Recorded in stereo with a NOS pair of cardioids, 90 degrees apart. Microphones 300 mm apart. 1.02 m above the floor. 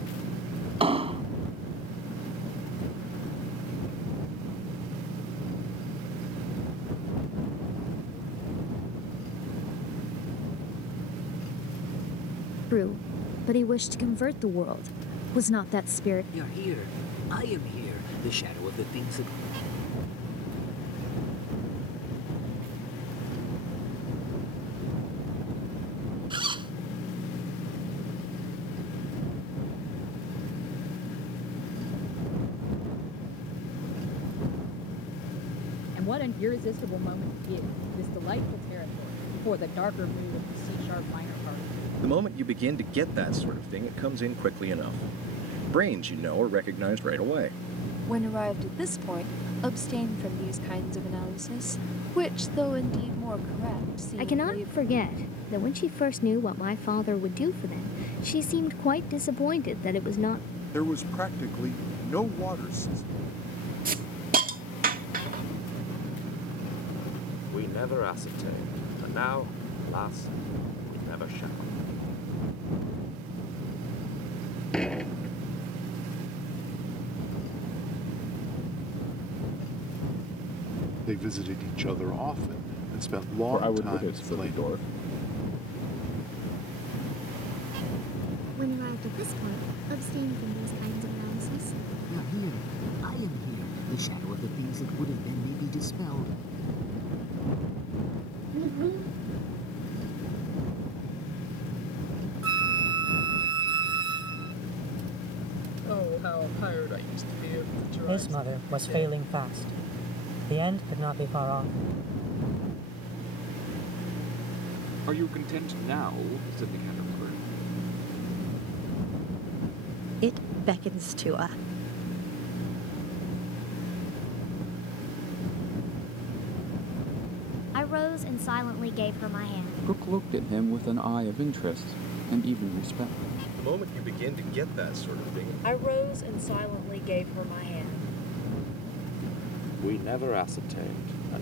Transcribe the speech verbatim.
True, but he wished to convert the world. Was not that spirit? You're here. I am here. The shadow of the things that... And what an irresistible moment it is, this delightful territory, before the darker mood of the C-sharp minor part. The moment you begin to get that sort of thing, it comes in quickly enough. Brains, you know, are recognized right away. When arrived at this point, abstain from these kinds of analysis, which, though indeed more correct, I cannot forget that when she first knew what my father would do for them, she seemed quite disappointed that it was not... There was practically no water system. We never ascertained, and now, alas, we never shall. They visited each other often and spent long time together. When arrived at this point, abstain from these kinds of analyses. Now here, I am here. The shadow of the things that would have been may be dispelled. Oh, how tired I used to be of the Jurassic. His mother was failing fast. The end could not be far off. Are you content now? Said the caterpillar. It beckons to us. I rose and silently gave her my hand. Brooke looked at him with an eye of interest and even respect. The moment you begin to get that sort of thing... I rose and silently gave her my hand. We never ascertained, and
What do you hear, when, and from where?
0.8 s an explosion: 20° right
12.7 s a woman speaking: 35° left
16.3 s a man speaking: 60° left
26.3 s a zipper: 15° right
36.0 s a woman speaking: 40° left
42.0 s a man speaking: 50° right
48.1 s a woman speaking: straight ahead
54.2 s a woman speaking: 30° left
60.7 s a man speaking: 10° left
63.9 s a hiss: 30° right
67.5 s a man speaking: 65° left
74.7 s dishes clattering: straight ahead
81.1 s a man speaking: 5° right
83.5 s a man speaking: 20° left
88.6 s a woman speaking: 35° right
92.1 s a man speaking: 10° left
98.5 s a child speaking: 45° right
102.4 s a flute: 45° right
105.8 s a woman speaking: 50° left
108.1 s a man speaking: 15° right
115.1 s a man speaking: 70° right
120.2 s a woman speaking: 50° right
127.7 s a woman speaking: 50° left
129.9 s a man speaking: 15° right
133.6 s a man speaking: 45° right
135.6 s a woman speaking: 30° left
139.8 s a man speaking: 30° left